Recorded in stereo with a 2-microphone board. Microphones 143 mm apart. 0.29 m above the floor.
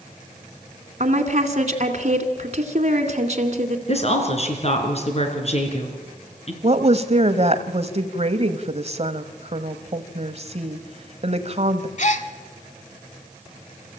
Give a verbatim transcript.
On my passage, I paid particular attention to the... This also, she thought, was the work of Jehu. What was there that was degrading for the son of Colonel Poultners C. in the conduct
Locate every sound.
1.0 s a woman speaking: 50° right (ahead or behind), 2.5 m
3.9 s a woman speaking: 45° left (ahead or behind), 4 m
6.6 s a woman speaking: 45° right (ahead or behind), 1.3 m
12.0 s a gasp: 55° left (ahead or behind), 1.0 m